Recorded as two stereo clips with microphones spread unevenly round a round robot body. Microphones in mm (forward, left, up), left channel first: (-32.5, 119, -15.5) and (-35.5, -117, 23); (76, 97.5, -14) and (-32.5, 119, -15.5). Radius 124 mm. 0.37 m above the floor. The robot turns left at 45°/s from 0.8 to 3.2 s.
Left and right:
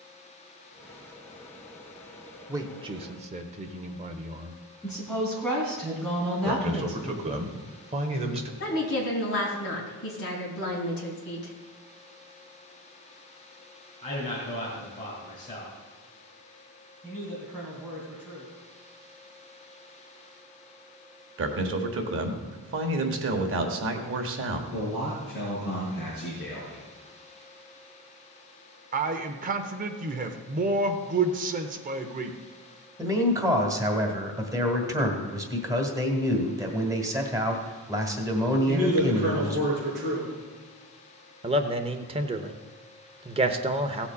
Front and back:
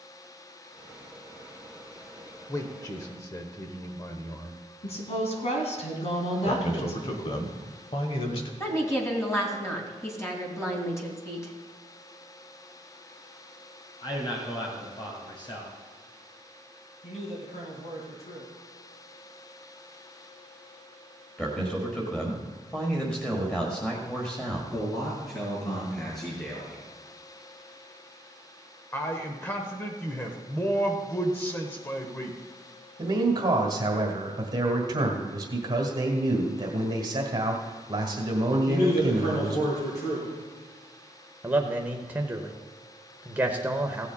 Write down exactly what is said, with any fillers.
Wait, Jason said, taking him by the arm. And suppose Christ had gone on that Darkness path. overtook them, finding them still. Let me give him the last nod. He staggered blindly to his feet. I do not go after the Father myself. He knew that the colonel's words were true. Darkness overtook them, finding them still without sight or sound. The lot fell upon Patsy Daly. I am confident you have more good sense by agreement. The main cause, however, of their return was because they knew that when they set out Lacedaemonian hymnals were true. I loved Nanny tenderly, and Gaston how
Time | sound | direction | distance
2.5 | a man speaking | 5° right | 0.9 m
4.8 | a woman speaking | 5° left | 3 m
6.5 | a man speaking | 25° right | 1.3 m
8.6 | a woman speaking | 50° left | 3.5 m
14.0 | a man speaking | 25° left | 2.5 m
17.0 | a man speaking | 5° right | 3 m
21.4 | a man speaking | 90° right | 1.4 m
24.7 | a man speaking | 40° left | 4 m
28.9 | a man speaking | 65° right | 0.9 m
33.0 | a man speaking | 170° right | 1.8 m
38.7 | a man speaking | 35° right | 5 m
41.4 | a man speaking | 145° right | 0.8 m